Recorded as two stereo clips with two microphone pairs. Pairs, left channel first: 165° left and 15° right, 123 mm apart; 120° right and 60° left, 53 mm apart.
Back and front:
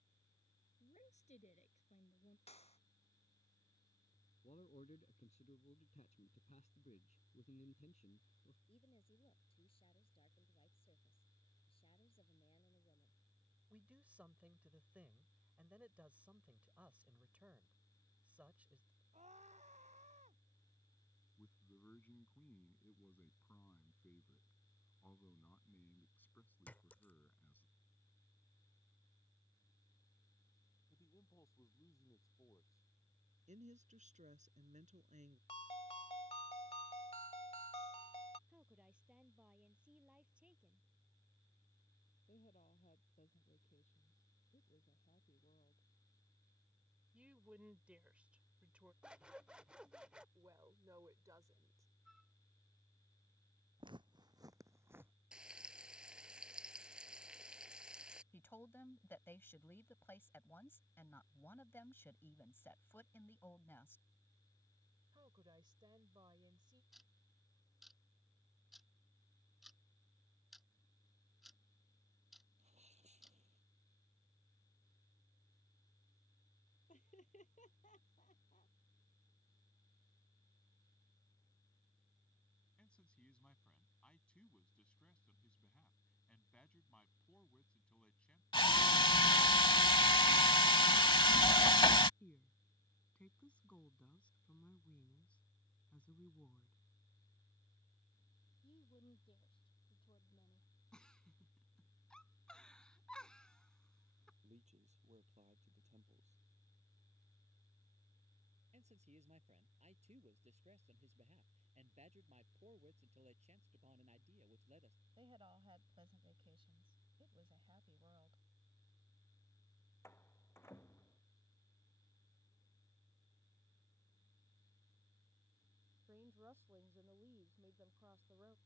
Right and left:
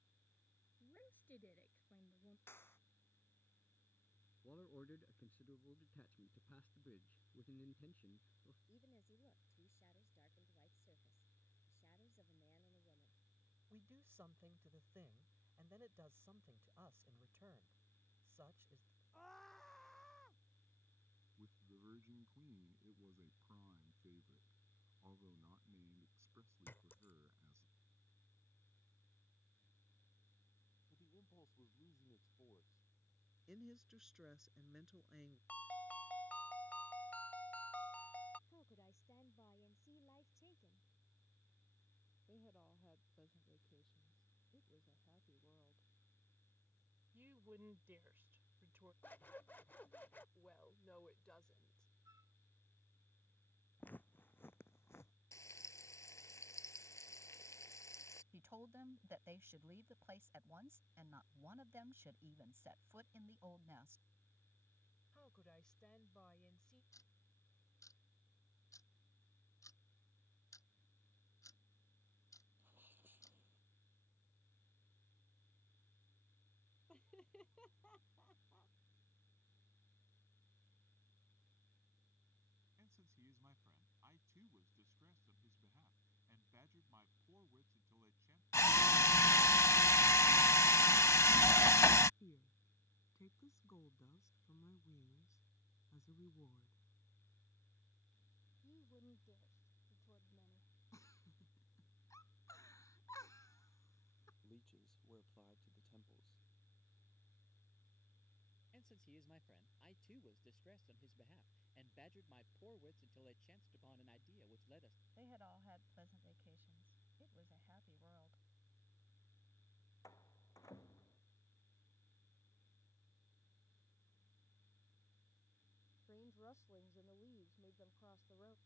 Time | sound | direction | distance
0.8 | a woman speaking | 175° right | ?
2.5 | a clap | 165° right | ?
4.4 | a man speaking | straight behind | ?
8.7 | a woman speaking | 155° right | ?
13.7 | a man speaking | 60° left | ?
19.1 | a scream | 35° right | ?
21.4 | a man speaking | 90° left | ?
26.7 | a clink | 120° right | ?
30.9 | a man speaking | 130° right | ?
33.5 | a woman speaking | 20° right | ?
35.5 | a ringtone | 170° right | ?
38.5 | a woman speaking | 95° right | ?
42.3 | a woman speaking | 160° left | ?
47.1 | a woman speaking | 55° left | ?
49.0 | scissors | 90° right | ?
50.4 | a woman speaking | 50° right | ?
52.0 | a flute | 75° left | ?
53.8 | footsteps | 60° right | ?
55.3 | frying | 95° right | ?
58.3 | a woman speaking | 95° left | ?
65.1 | a woman speaking | 45° right | ?
66.9 | ticking | 105° right | ?
72.6 | a sneeze | 10° left | ?
76.9 | laughter | 170° left | ?
82.8 | a man speaking | 85° left | ?
88.5 | a drill | 145° right | ?
92.2 | a woman speaking | 115° right | ?
98.6 | a woman speaking | 150° right | ?
100.9 | a giggle | 110° right | ?
104.4 | a man speaking | 35° right | ?
108.7 | a man speaking | 40° right | ?
115.2 | a woman speaking | 15° left | ?
120.0 | a door slam | 125° right | ?
126.1 | a woman speaking | 85° right | ?